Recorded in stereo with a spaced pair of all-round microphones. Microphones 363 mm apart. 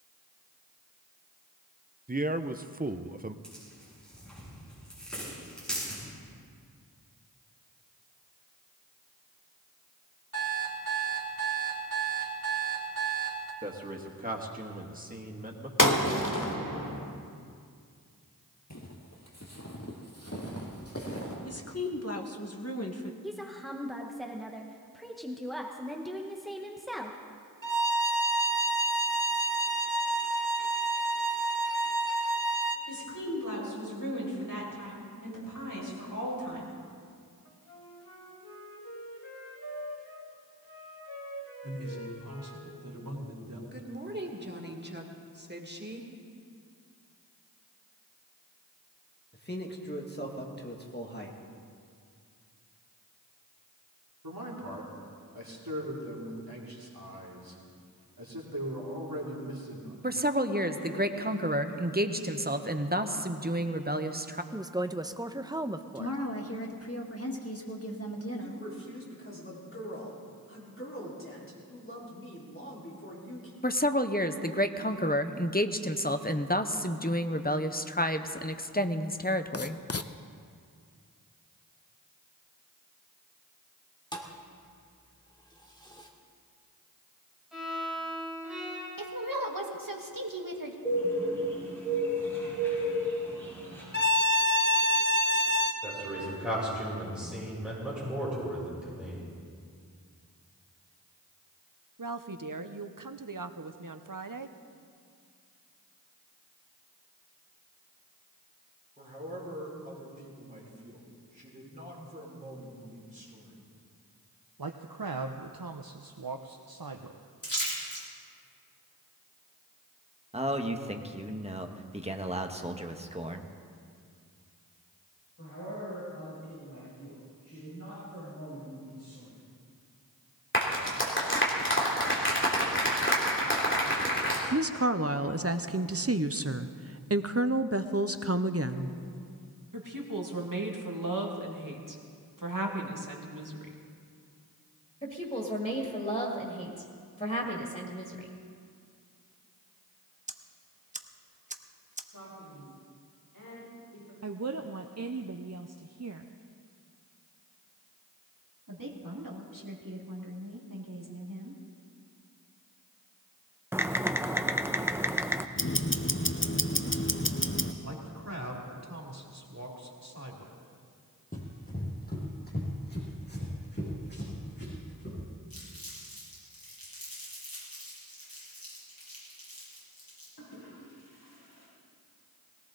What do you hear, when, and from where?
2.1 s a man speaking: 25° right (ahead or behind), 0.6 m
3.4 s tearing paper: centre (ahead or behind), 7.5 m
10.3 s an alarm clock: 55° right (ahead or behind), 2 m
13.6 s a man speaking: 25° right (ahead or behind), 1.4 m
15.8 s breaking glass: 60° left (ahead or behind), 1.5 m
18.7 s footsteps: 45° left (ahead or behind), 1.9 m; by 21.4 s 35° left (ahead or behind), 4 m
21.4 s a woman speaking: 40° left (ahead or behind), 1.6 m
23.2 s a woman speaking: centre (ahead or behind), 1.0 m
27.6 s a violin: 60° right (ahead or behind), 0.9 m
32.9 s a woman speaking: 60° left (ahead or behind), 6 m
37.5 s a flute: 75° left (ahead or behind), 3 m
41.6 s a man speaking: 65° right (ahead or behind), 3.5 m
43.7 s a woman speaking: 30° right (ahead or behind), 1.8 m
49.3 s a man speaking: 30° left (ahead or behind), 2.0 m
54.2 s a man speaking: 75° right (ahead or behind), 3 m
60.0 s a woman speaking: 25° right (ahead or behind), 0.8 m
64.5 s a woman speaking: 10° right (ahead or behind), 0.7 m
66.0 s a woman speaking: 40° left (ahead or behind), 1.7 m
68.4 s a woman speaking: 35° left (ahead or behind), 4 m
73.6 s a woman speaking: 25° left (ahead or behind), 0.7 m
79.5 s writing: 40° left (ahead or behind), 0.5 m
84.1 s a thud: 10° left (ahead or behind), 1.5 m
87.5 s a violin: centre (ahead or behind), 7.5 m
89.0 s a woman speaking: 65° right (ahead or behind), 1.8 m
90.8 s a bird: 5° left (ahead or behind), 6.5 m
93.9 s a violin: 30° left (ahead or behind), 0.6 m
95.8 s a man speaking: 5° right (ahead or behind), 7 m
102.0 s a woman speaking: 60° right (ahead or behind), 0.8 m
109.0 s a man speaking: 20° right (ahead or behind), 5 m
114.6 s a man speaking: 75° right (ahead or behind), 0.7 m
117.4 s a splash: 40° left (ahead or behind), 3.5 m
120.3 s a man speaking: 15° right (ahead or behind), 1.1 m
125.4 s a man speaking: 45° left (ahead or behind), 6 m
130.5 s a clap: 30° left (ahead or behind), 3 m
134.5 s a woman speaking: 40° right (ahead or behind), 0.5 m
139.7 s a woman speaking: 60° right (ahead or behind), 2 m
145.0 s a woman speaking: 20° left (ahead or behind), 1.8 m
150.3 s ticking: 20° right (ahead or behind), 0.6 m
152.1 s a man speaking: 90° left, 5 m
154.2 s a woman speaking: 45° right (ahead or behind), 0.6 m
158.7 s a woman speaking: 60° right (ahead or behind), 2 m
163.7 s typing on a keyboard: 5° right (ahead or behind), 0.6 m
165.6 s ticking: 35° left (ahead or behind), 0.7 m
167.8 s a man speaking: 50° right (ahead or behind), 2.5 m
171.3 s running footsteps: 20° left (ahead or behind), 3 m; by 175.2 s 30° left (ahead or behind), 6 m
175.5 s crumpling: 75° left (ahead or behind), 7 m
180.4 s a toilet flushing: 70° left (ahead or behind), 5.5 m